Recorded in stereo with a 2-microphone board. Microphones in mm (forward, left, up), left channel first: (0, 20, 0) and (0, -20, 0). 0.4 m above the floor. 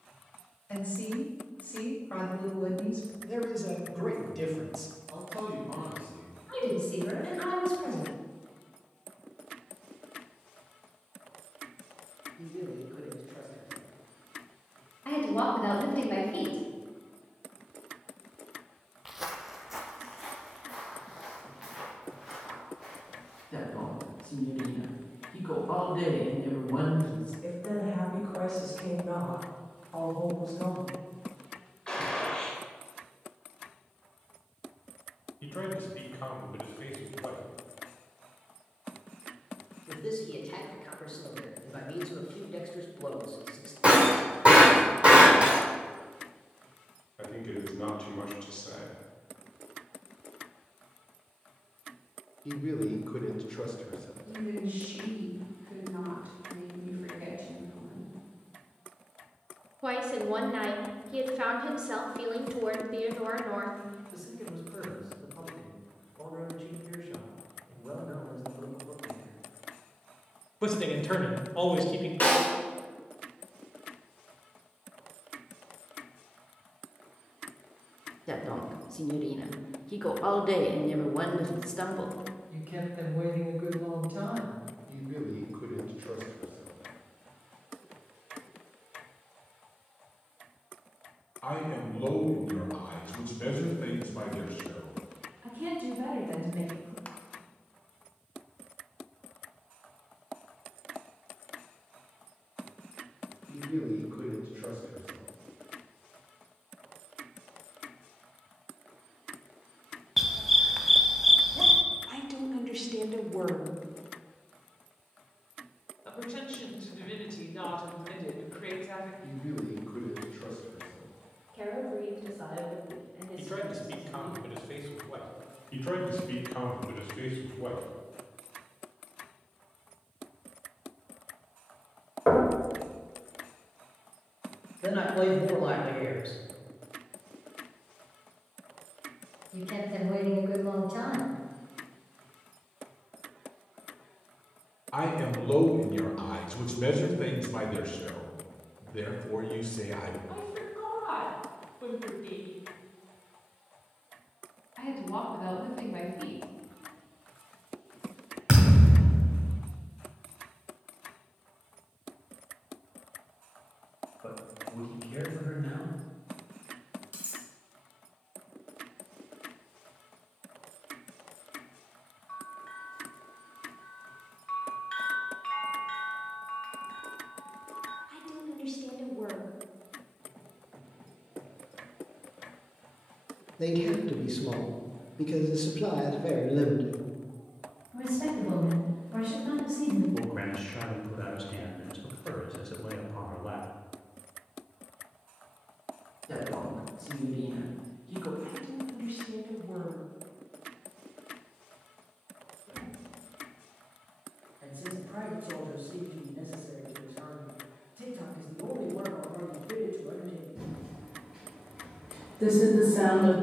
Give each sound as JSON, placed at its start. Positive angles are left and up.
{"t": 0.7, "sound": "a woman speaking", "side_deg": 45, "distance_m": 2.0}
{"t": 3.3, "sound": "a man speaking", "side_deg": 0, "distance_m": 1.6}
{"t": 5.1, "sound": "a man speaking", "side_deg": -55, "distance_m": 2.5}
{"t": 6.5, "sound": "a woman speaking", "side_deg": 30, "distance_m": 2.5}
{"t": 12.4, "sound": "a man speaking", "side_deg": -25, "distance_m": 2.5}
{"t": 15.1, "sound": "a woman speaking", "side_deg": 50, "distance_m": 1.9}
{"t": 19.1, "sound": "footsteps", "side_deg": -10, "distance_m": 0.6}
{"t": 23.5, "sound": "a woman speaking", "side_deg": 30, "distance_m": 2.5}
{"t": 27.4, "sound": "a woman speaking", "side_deg": 10, "distance_m": 2.5}
{"t": 31.9, "sound": "a gunshot", "side_deg": 25, "distance_m": 1.5}
{"t": 35.4, "sound": "a man speaking", "side_deg": 60, "distance_m": 1.4}
{"t": 39.9, "sound": "a man speaking", "side_deg": 25, "distance_m": 1.1}
{"t": 43.8, "sound": "breaking glass", "side_deg": -35, "distance_m": 2.5}
{"t": 47.2, "sound": "a man speaking", "side_deg": 25, "distance_m": 1.6}
{"t": 52.5, "sound": "a man speaking", "side_deg": 25, "distance_m": 0.9}
{"t": 54.2, "sound": "a woman speaking", "side_deg": -55, "distance_m": 3.0}
{"t": 59.8, "sound": "a woman speaking", "side_deg": -25, "distance_m": 0.9}
{"t": 64.1, "sound": "a man speaking", "side_deg": -5, "distance_m": 1.4}
{"t": 70.6, "sound": "a man speaking", "side_deg": 15, "distance_m": 0.8}
{"t": 72.2, "sound": "a snare drum", "side_deg": 50, "distance_m": 2.5}
{"t": 78.3, "sound": "a woman speaking", "side_deg": 20, "distance_m": 0.8}
{"t": 82.5, "sound": "a woman speaking", "side_deg": -50, "distance_m": 2.0}
{"t": 84.9, "sound": "a man speaking", "side_deg": -50, "distance_m": 1.3}
{"t": 91.4, "sound": "a man speaking", "side_deg": 50, "distance_m": 1.5}
{"t": 95.4, "sound": "a woman speaking", "side_deg": -70, "distance_m": 3.0}
{"t": 97.0, "sound": "crushing", "side_deg": 40, "distance_m": 0.5}
{"t": 103.5, "sound": "a man speaking", "side_deg": -50, "distance_m": 2.0}
{"t": 110.2, "sound": "a dog barking", "side_deg": -5, "distance_m": 0.6}
{"t": 112.1, "sound": "a woman speaking", "side_deg": -5, "distance_m": 0.8}
{"t": 116.0, "sound": "a woman speaking", "side_deg": 30, "distance_m": 1.1}
{"t": 119.2, "sound": "a man speaking", "side_deg": 30, "distance_m": 2.0}
{"t": 121.5, "sound": "a woman speaking", "side_deg": -25, "distance_m": 1.3}
{"t": 123.4, "sound": "a man speaking", "side_deg": -5, "distance_m": 1.1}
{"t": 125.7, "sound": "a man speaking", "side_deg": 45, "distance_m": 2.5}
{"t": 132.3, "sound": "knocking", "side_deg": 10, "distance_m": 1.6}
{"t": 134.8, "sound": "a man speaking", "side_deg": 35, "distance_m": 1.8}
{"t": 139.5, "sound": "a woman speaking", "side_deg": -30, "distance_m": 1.7}
{"t": 144.9, "sound": "a man speaking", "side_deg": 30, "distance_m": 1.0}
{"t": 150.3, "sound": "a woman speaking", "side_deg": 50, "distance_m": 2.0}
{"t": 154.8, "sound": "a woman speaking", "side_deg": 55, "distance_m": 2.5}
{"t": 158.5, "sound": "a thud", "side_deg": -20, "distance_m": 2.5}
{"t": 164.2, "sound": "a man speaking", "side_deg": 40, "distance_m": 2.0}
{"t": 167.1, "sound": "cutlery clinking", "side_deg": -50, "distance_m": 0.8}
{"t": 172.3, "sound": "a bell", "side_deg": 25, "distance_m": 1.0}
{"t": 178.1, "sound": "a woman speaking", "side_deg": 15, "distance_m": 1.2}
{"t": 183.6, "sound": "a man speaking", "side_deg": 15, "distance_m": 1.0}
{"t": 187.9, "sound": "a woman speaking", "side_deg": -15, "distance_m": 3.0}
{"t": 190.1, "sound": "a man speaking", "side_deg": 15, "distance_m": 1.2}
{"t": 196.3, "sound": "a woman speaking", "side_deg": -10, "distance_m": 2.0}
{"t": 198.4, "sound": "a woman speaking", "side_deg": -60, "distance_m": 1.9}
{"t": 202.7, "sound": "a whoosh", "side_deg": -30, "distance_m": 0.9}
{"t": 204.6, "sound": "a man speaking", "side_deg": -65, "distance_m": 3.0}
{"t": 210.6, "sound": "typing on a keyboard", "side_deg": -20, "distance_m": 3.0}